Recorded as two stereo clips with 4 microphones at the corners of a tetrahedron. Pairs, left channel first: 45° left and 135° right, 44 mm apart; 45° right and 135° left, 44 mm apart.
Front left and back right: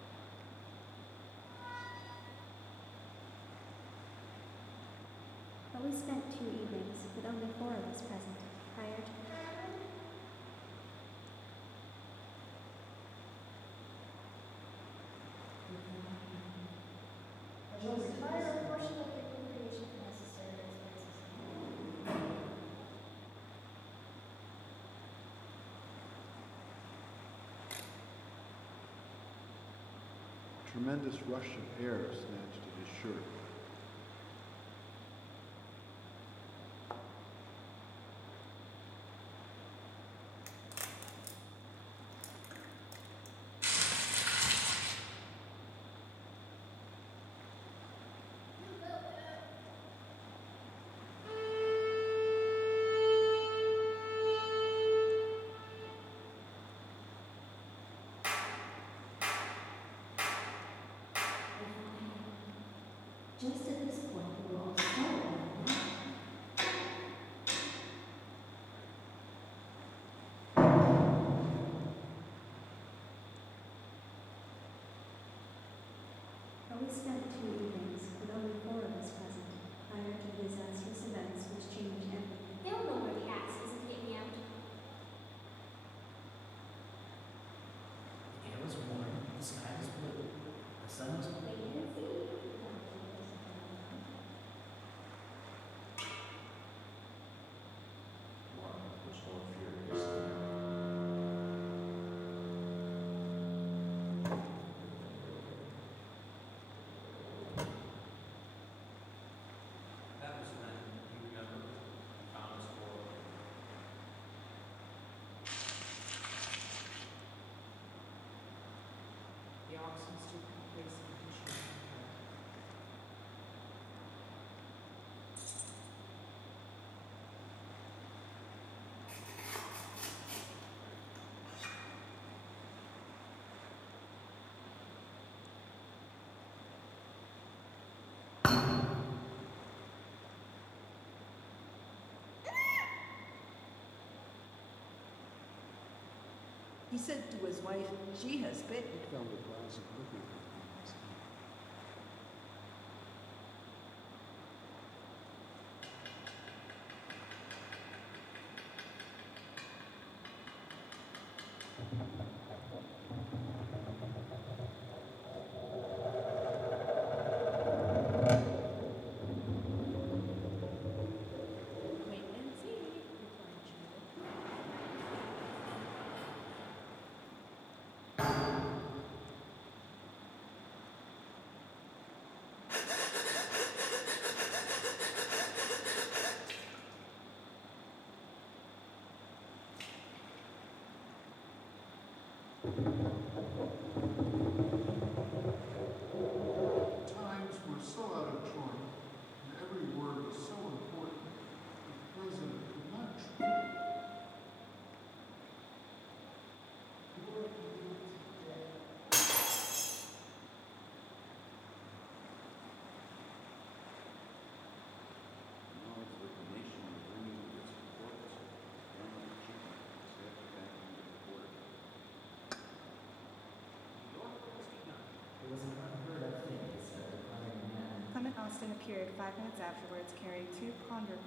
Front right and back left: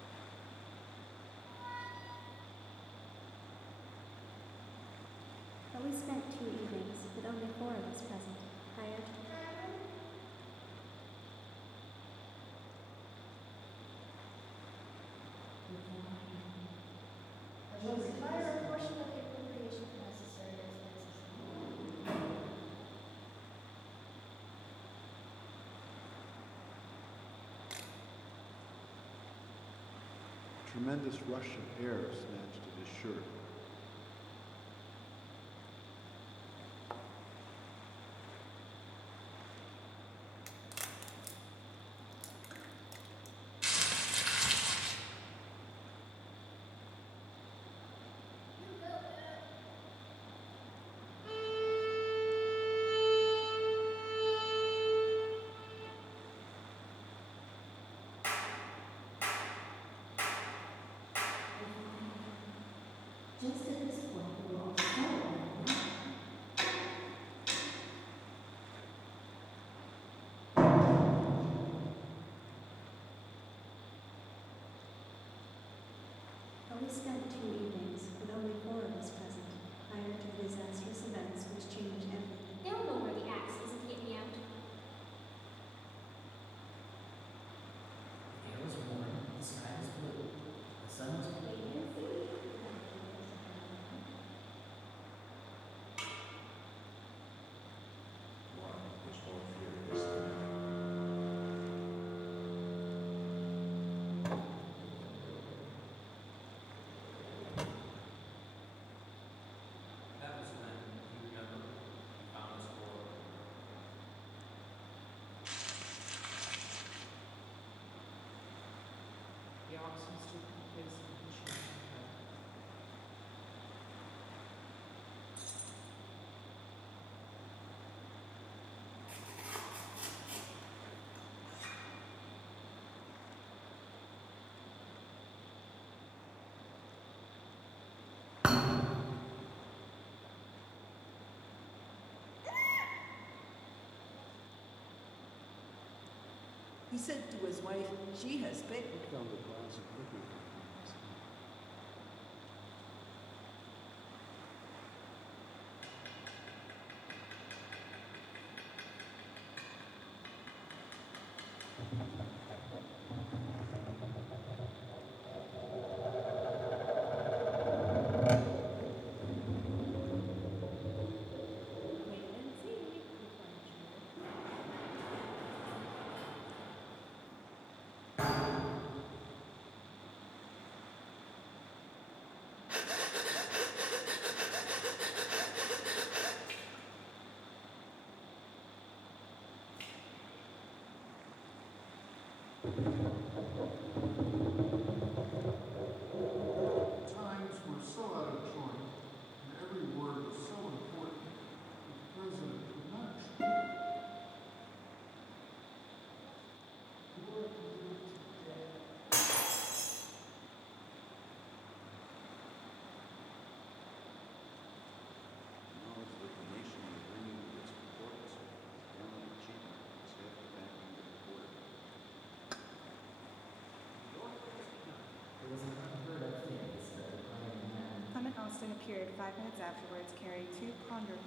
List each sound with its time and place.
1.5 s a squeak: 160° left, 0.6 m
5.7 s a woman speaking: 90° left, 0.8 m
9.2 s a child speaking: 5° right, 1.8 m
15.7 s a woman speaking: 15° left, 2.5 m
17.7 s a woman speaking: 25° left, 3 m
21.3 s a sliding door: 20° left, 4.5 m
27.7 s a camera shutter: 70° left, 0.8 m
30.6 s a man speaking: 105° right, 0.6 m
36.9 s a thud: 45° left, 0.5 m
40.5 s a crack: 140° right, 0.9 m
43.6 s crumpling: 145° right, 1.2 m
48.6 s a child speaking: 100° right, 3.5 m
51.2 s a violin: 115° right, 1.6 m
58.2 s a clap: 80° right, 2.5 m
61.6 s a woman speaking: 30° right, 4 m
64.8 s ticking: 30° left, 2.5 m
70.6 s a door slam: 70° left, 0.7 m
76.7 s a woman speaking: 140° right, 1.4 m
82.6 s a woman speaking: 25° left, 2.5 m
88.3 s a man speaking: 45° right, 3.5 m
91.4 s a woman speaking: 5° left, 3.5 m
96.0 s a snare drum: 60° left, 3.5 m
98.5 s a man speaking: 100° right, 1.1 m
99.9 s a piano: 85° right, 0.9 m
104.2 s a sliding door: 150° right, 0.7 m
110.2 s a man speaking: 5° right, 3 m
115.5 s crumpling: 75° left, 0.7 m
119.7 s a woman speaking: 105° right, 1.5 m
121.5 s a camera shutter: 35° left, 3 m
125.4 s keys jangling: 170° right, 0.7 m
129.1 s tearing paper: 85° left, 1.7 m
131.4 s a clink: 20° right, 3 m
138.4 s a thud: 90° left, 0.5 m
142.4 s a baby crying: 45° right, 0.8 m
146.9 s a woman speaking: 160° right, 0.8 m
148.9 s a man speaking: 100° left, 0.7 m
155.8 s ticking: straight ahead, 1.6 m
161.8 s tapping: 10° left, 0.6 m
167.7 s tapping: 15° right, 1.5 m
172.0 s a woman speaking: 140° left, 0.9 m
174.2 s running footsteps: 5° left, 4.5 m; by 177.3 s 5° right, 6 m
178.2 s a thud: 15° right, 4.5 m
182.7 s breathing: 80° left, 0.5 m
186.5 s a splash: 25° right, 1.4 m
192.6 s tapping: 100° left, 0.6 m
197.0 s a man speaking: 150° left, 1.6 m
203.4 s a guitar: 45° left, 2.5 m
207.1 s a man speaking: 25° left, 4.5 m
209.1 s breaking glass: 45° right, 1.2 m
215.7 s a man speaking: 55° left, 1.0 m
222.5 s keys jangling: 100° left, 0.5 m
223.8 s a man speaking: 70° right, 1.7 m
225.4 s a man speaking: 85° right, 4.5 m
228.1 s a woman speaking: 85° right, 0.7 m